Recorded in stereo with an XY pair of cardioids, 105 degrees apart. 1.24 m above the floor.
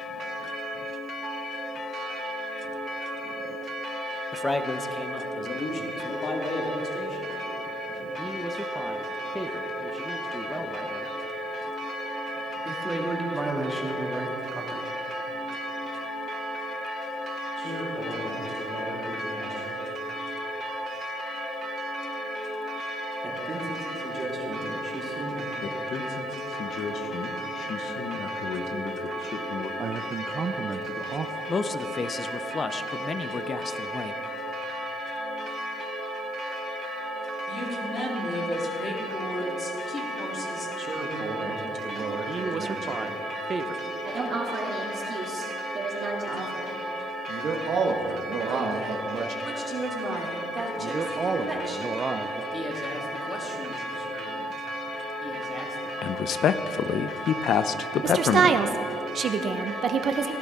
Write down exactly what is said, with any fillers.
The fragments came up as allusions or by way of illustration. He was replied, favorite, which you need to do well by him. A flagrant violation of the right of property. At Vincent's suggestion, she soon At Vincent's suggestion, she soon after raising the picture, I have been complimented off. Most of the faces were flushed, but many were ghastly white. You can then live as great lords, keep horses. Sure, Paul, Mister Willard. He was replied, favorite. I don't offer any excuse. There is none to offer. Neither Oliver nor I have much. Which do you admire? That Neither Oliver nor I. He has asked the questions. He has asked them. And respectfully, he passed the peppermint. Mister Styles, she began, but he put his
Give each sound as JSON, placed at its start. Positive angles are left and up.
{"t": 4.3, "sound": "a man speaking", "azimuth_deg": 10, "distance_m": 0.7}
{"t": 8.2, "sound": "a woman speaking", "azimuth_deg": 0, "distance_m": 0.9}
{"t": 12.7, "sound": "a man speaking", "azimuth_deg": -15, "distance_m": 1.9}
{"t": 17.6, "sound": "a man speaking", "azimuth_deg": 50, "distance_m": 5.0}
{"t": 23.2, "sound": "a man speaking", "azimuth_deg": -40, "distance_m": 4.0}
{"t": 25.6, "sound": "a man speaking", "azimuth_deg": 65, "distance_m": 1.2}
{"t": 29.8, "sound": "a man speaking", "azimuth_deg": -40, "distance_m": 0.6}
{"t": 31.5, "sound": "a man speaking", "azimuth_deg": 35, "distance_m": 0.5}
{"t": 37.5, "sound": "a woman speaking", "azimuth_deg": 40, "distance_m": 3.5}
{"t": 40.8, "sound": "a man speaking", "azimuth_deg": -50, "distance_m": 2.0}
{"t": 42.3, "sound": "a woman speaking", "azimuth_deg": -40, "distance_m": 0.9}
{"t": 44.0, "sound": "a woman speaking", "azimuth_deg": -40, "distance_m": 3.0}
{"t": 47.3, "sound": "a man speaking", "azimuth_deg": -55, "distance_m": 1.5}
{"t": 49.4, "sound": "a woman speaking", "azimuth_deg": -15, "distance_m": 3.0}
{"t": 50.8, "sound": "a man speaking", "azimuth_deg": -35, "distance_m": 0.7}
{"t": 52.5, "sound": "a man speaking", "azimuth_deg": 25, "distance_m": 3.0}
{"t": 56.0, "sound": "a man speaking", "azimuth_deg": 65, "distance_m": 0.5}
{"t": 58.0, "sound": "a woman speaking", "azimuth_deg": -50, "distance_m": 1.0}